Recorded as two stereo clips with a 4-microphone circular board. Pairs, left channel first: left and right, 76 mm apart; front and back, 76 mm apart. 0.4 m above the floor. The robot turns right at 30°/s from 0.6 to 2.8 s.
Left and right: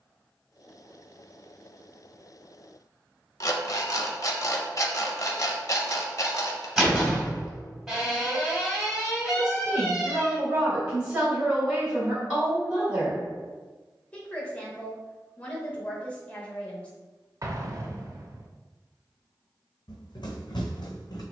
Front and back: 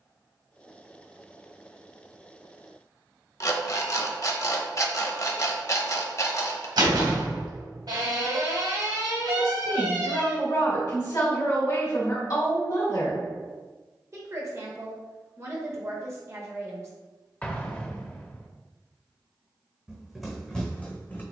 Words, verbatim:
Just think, your Uncle Robert can sell her away from her own mother. Take, for example, one of the dwarfest ageratums.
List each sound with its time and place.
3.4 s an alarm clock: 45° left, 0.6 m
6.8 s a door slam: 175° right, 1.6 m
9.4 s a woman speaking: 20° right, 1.9 m
14.1 s a woman speaking: 155° left, 1.0 m
17.4 s an explosion: 65° right, 0.5 m
19.9 s running footsteps: 100° left, 1.1 m; by 21.2 s 60° left, 1.1 m